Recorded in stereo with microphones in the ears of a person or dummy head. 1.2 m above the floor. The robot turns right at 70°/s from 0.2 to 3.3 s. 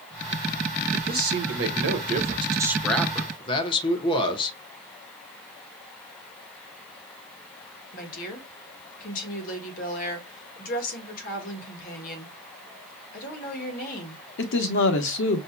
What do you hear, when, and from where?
0.9 s a man speaking: 135° right, 1.0 m; by 4.6 s 30° left, 1.0 m
7.9 s a woman speaking: 50° left (ahead or behind), 1.7 m
14.4 s a man speaking: 60° left (ahead or behind), 0.8 m